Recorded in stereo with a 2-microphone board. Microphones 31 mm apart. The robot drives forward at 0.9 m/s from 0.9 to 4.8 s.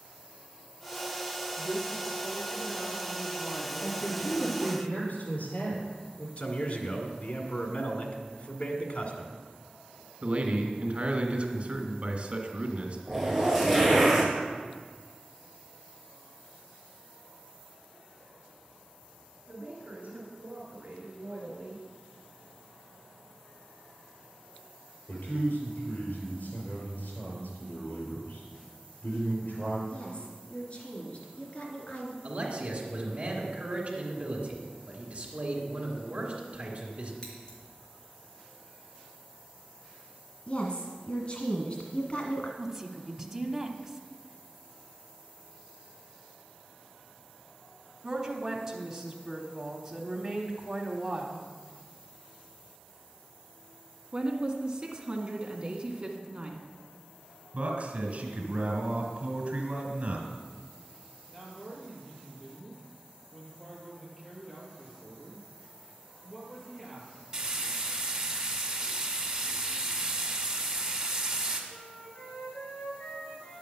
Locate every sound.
1.6 s a woman speaking: 10° left (ahead or behind), 2.5 m; by 4.8 s 5° left (ahead or behind), 5.5 m
3.8 s a woman speaking: 60° left (ahead or behind), 4 m; by 6.3 s 50° left (ahead or behind), 4.5 m
6.4 s a man speaking: 40° left (ahead or behind), 1.7 m
10.2 s a man speaking: 45° right (ahead or behind), 1.7 m
13.1 s a zipper: 5° right (ahead or behind), 3 m
19.5 s a woman speaking: 55° right (ahead or behind), 2.5 m
25.1 s a man speaking: 55° left (ahead or behind), 4.5 m
29.9 s a woman speaking: 35° left (ahead or behind), 2.5 m
32.2 s a man speaking: 50° right (ahead or behind), 2.5 m
37.2 s scissors: 20° left (ahead or behind), 3 m
40.5 s a woman speaking: 40° left (ahead or behind), 1.4 m
42.6 s a woman speaking: 20° right (ahead or behind), 1.0 m
48.0 s a woman speaking: 20° right (ahead or behind), 1.0 m
54.1 s a woman speaking: 35° right (ahead or behind), 1.6 m
57.5 s a man speaking: 50° right (ahead or behind), 2 m
61.3 s a man speaking: centre (ahead or behind), 4 m
67.3 s frying: 25° right (ahead or behind), 1.5 m
71.7 s a flute: 60° left (ahead or behind), 3 m